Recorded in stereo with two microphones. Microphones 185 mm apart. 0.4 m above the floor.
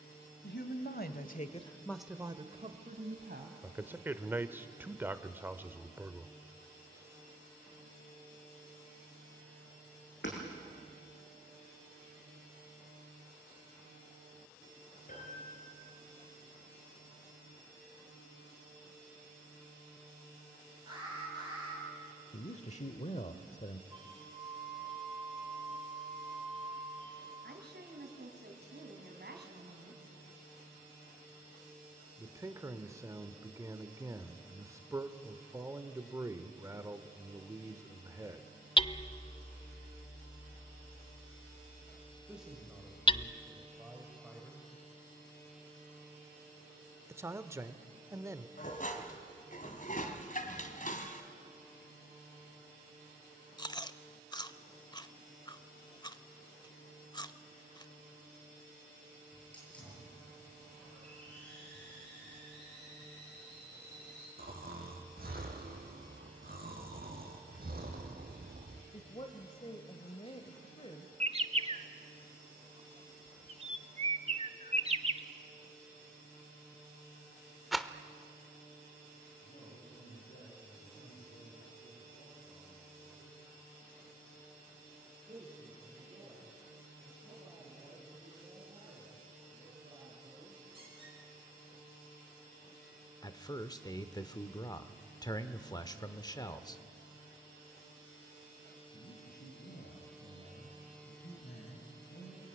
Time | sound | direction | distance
0.4 | a woman speaking | 70° left (ahead or behind) | 2.5 m
3.6 | a man speaking | 10° right (ahead or behind) | 0.9 m
10.2 | hammering | 85° left | 6 m
15.1 | a piano | 45° left (ahead or behind) | 5.5 m
20.9 | an alarm | 25° right (ahead or behind) | 8.5 m
22.3 | a man speaking | 35° left (ahead or behind) | 1.0 m
23.9 | a flute | 25° right (ahead or behind) | 5 m
27.4 | a woman speaking | 65° right (ahead or behind) | 3.5 m
32.2 | a man speaking | 15° right (ahead or behind) | 1.1 m
38.8 | hammering | 25° left (ahead or behind) | 0.5 m
42.3 | a man speaking | 5° right (ahead or behind) | 2.5 m
47.1 | a man speaking | 15° right (ahead or behind) | 0.8 m
48.6 | dishes clattering | 45° left (ahead or behind) | 1.7 m
53.6 | chewing | 20° left (ahead or behind) | 0.7 m
59.3 | a hiss | 5° left (ahead or behind) | 10 m
64.4 | snoring | 50° right (ahead or behind) | 3 m
68.9 | a woman speaking | 30° left (ahead or behind) | 1.4 m
71.2 | a bird | 35° right (ahead or behind) | 0.9 m
77.7 | a rattle | centre (ahead or behind) | 0.9 m
79.4 | a man speaking | 75° left (ahead or behind) | 9 m
85.3 | a man speaking | 25° right (ahead or behind) | 9.5 m
90.7 | a squeak | 25° right (ahead or behind) | 9 m
93.2 | a man speaking | 20° left (ahead or behind) | 0.9 m
98.9 | a man speaking | 55° left (ahead or behind) | 7.5 m